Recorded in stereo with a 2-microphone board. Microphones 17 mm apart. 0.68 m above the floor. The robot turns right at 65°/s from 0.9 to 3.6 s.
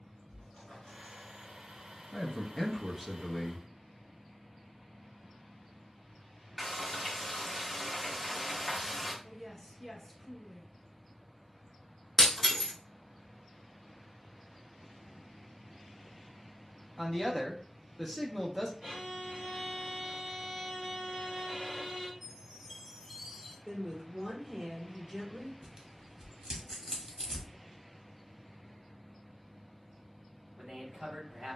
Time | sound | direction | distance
0.3 | a squeak | 75° left (ahead or behind) | 1.8 m
2.1 | a man speaking | 115° left | 0.6 m
6.6 | frying | centre (ahead or behind) | 1.0 m
9.2 | a woman speaking | 10° left (ahead or behind) | 0.8 m
12.2 | breaking glass | 15° left (ahead or behind) | 0.8 m
17.0 | a woman speaking | 10° left (ahead or behind) | 0.5 m
18.8 | a violin | 60° right (ahead or behind) | 1.8 m
22.2 | a chime | 10° right (ahead or behind) | 1.4 m
23.6 | a woman speaking | 45° right (ahead or behind) | 1.6 m
25.6 | tearing paper | 40° right (ahead or behind) | 0.8 m
30.6 | a man speaking | 65° right (ahead or behind) | 1.4 m